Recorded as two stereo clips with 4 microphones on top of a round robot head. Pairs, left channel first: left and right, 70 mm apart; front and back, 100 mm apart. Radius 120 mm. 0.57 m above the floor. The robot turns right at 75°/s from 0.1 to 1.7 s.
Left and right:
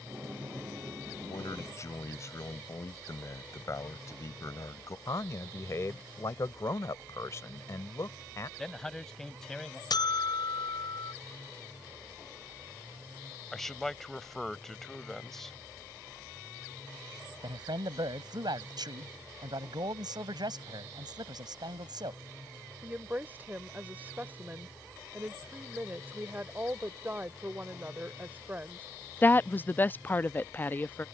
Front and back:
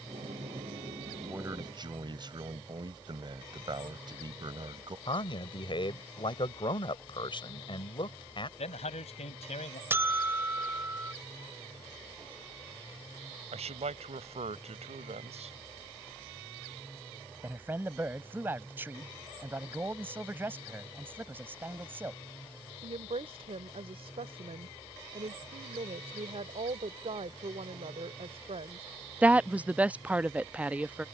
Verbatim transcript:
Wondered if Julius really believed the myth about the Bernard Gold. Tanya behaved like a grown-up person and looked at. Then the hunters came tearing up. I should like to refer to two events. Then her friend the bird flew out of the tree and brought a gold and silver dress for her and slippers of spangled silk. We embraced him as a specimen, and in three minutes we had all but died for one another as friends. That was the best part of it, Patty.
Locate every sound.
1.2 s a man speaking: 100° left; by 5.0 s 135° left
5.1 s a man speaking: 35° left
8.6 s a man speaking: 5° left
9.9 s a buzzer: 110° left
13.5 s a man speaking: 175° left
17.4 s a man speaking: 110° right
22.8 s a woman speaking: 155° right
29.2 s a woman speaking: 115° left